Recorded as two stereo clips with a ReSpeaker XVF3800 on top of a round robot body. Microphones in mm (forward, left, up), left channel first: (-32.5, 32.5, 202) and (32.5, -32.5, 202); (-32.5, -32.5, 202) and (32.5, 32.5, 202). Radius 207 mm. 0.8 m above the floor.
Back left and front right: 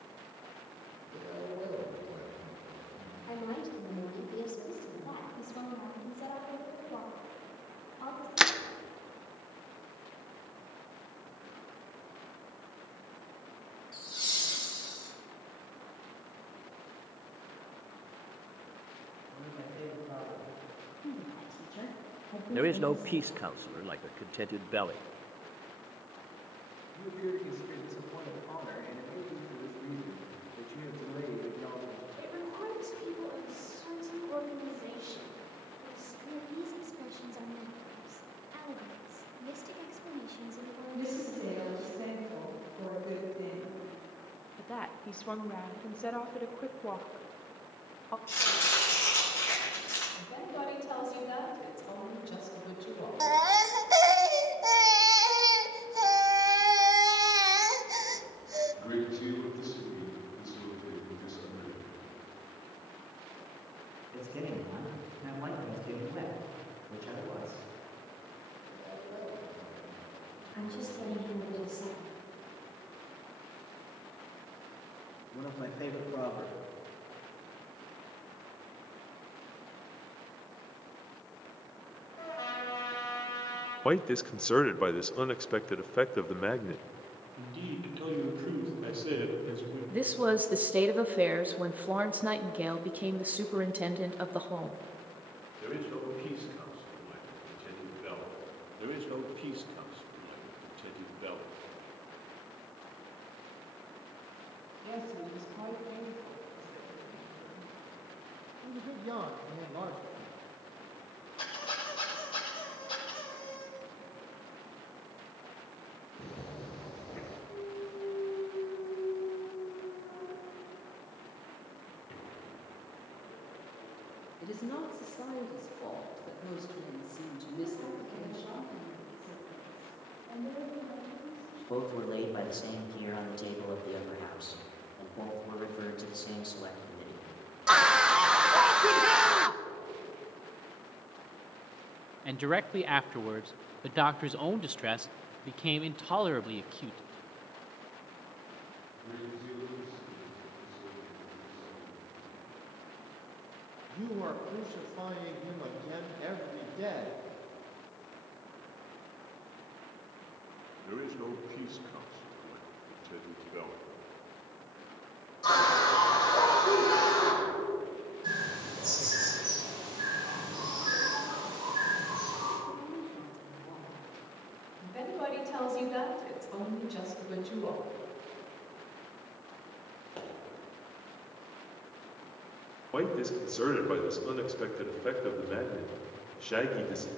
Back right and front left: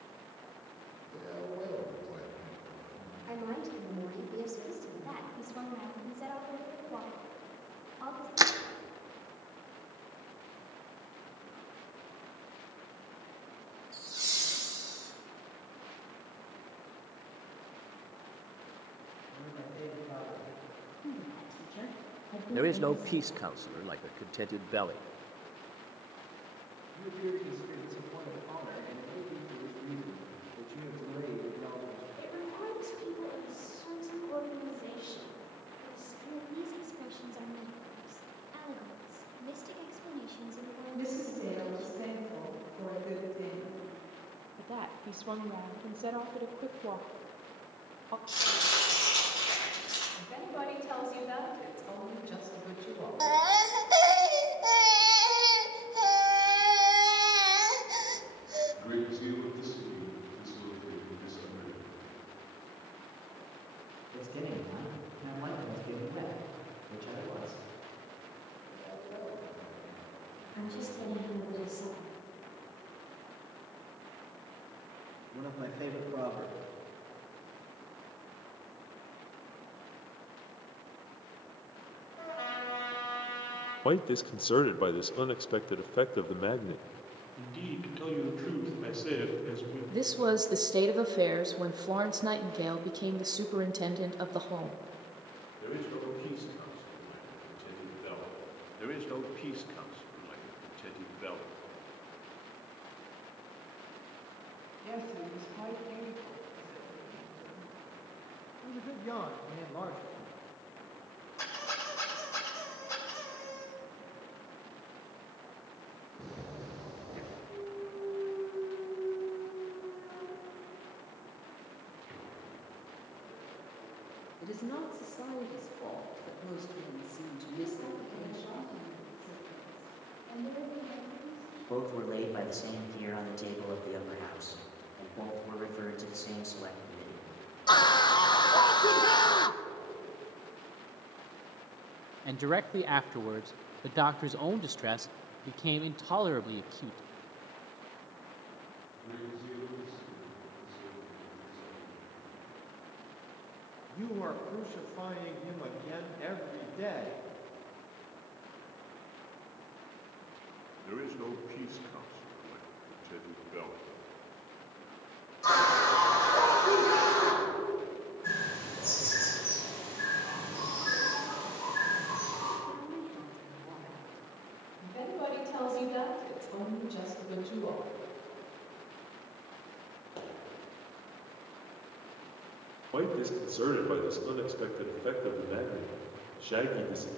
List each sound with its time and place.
1.1 s a man speaking: 40° right, 4.5 m
3.3 s a woman speaking: 100° left, 3 m
5.0 s a woman speaking: 135° left, 6.5 m
8.4 s crushing: 35° left, 1.0 m
13.9 s laughter: 100° left, 3 m
19.3 s a man speaking: 80° right, 5.5 m
21.0 s a woman speaking: straight behind, 2 m
22.5 s a man speaking: 10° left, 0.6 m
26.9 s a man speaking: 85° left, 2.5 m
32.2 s a woman speaking: 95° right, 4 m
36.5 s a woman speaking: straight ahead, 2.5 m
40.9 s a woman speaking: 5° right, 6.5 m
44.6 s a woman speaking: 60° left, 1.3 m
48.3 s chopping: 160° right, 6.5 m
50.2 s a woman speaking: 150° left, 5.5 m
53.2 s a baby crying: 5° left, 0.6 m
58.8 s a man speaking: straight behind, 7.5 m
64.1 s a man speaking: 10° left, 4.5 m
68.6 s a man speaking: 75° right, 6 m
70.5 s a woman speaking: 145° right, 6 m
75.3 s a man speaking: 90° left, 2.5 m
82.2 s a trumpet: 175° right, 6.5 m
83.8 s a man speaking: 145° right, 0.5 m
87.4 s a man speaking: 55° right, 3.5 m
89.9 s a woman speaking: 20° left, 1.2 m
95.6 s a man speaking: 120° right, 4.5 m
98.8 s a man speaking: 55° right, 1.6 m
104.8 s a woman speaking: 30° right, 6 m
108.6 s a man speaking: 70° right, 1.2 m
111.4 s a squeak: 165° left, 2 m
116.2 s footsteps: 145° left, 0.9 m; by 117.4 s 65° left, 1.4 m
117.5 s a clunk: 120° left, 0.7 m
124.4 s a woman speaking: straight behind, 1.5 m
127.5 s a woman speaking: 105° right, 6 m
131.7 s a man speaking: 170° left, 3 m
137.7 s a scream: 125° right, 0.8 m
142.2 s a man speaking: 30° left, 0.5 m
149.0 s a man speaking: 100° right, 6 m
153.9 s a man speaking: 75° right, 1.7 m
160.8 s a man speaking: 10° right, 1.9 m
165.4 s a scream: 170° left, 5 m
168.2 s a bird: 75° right, 8 m
172.7 s a woman speaking: 115° left, 4 m
174.8 s a woman speaking: 135° right, 6 m
180.2 s a pop: 150° right, 5 m
182.9 s a man speaking: 50° left, 2.5 m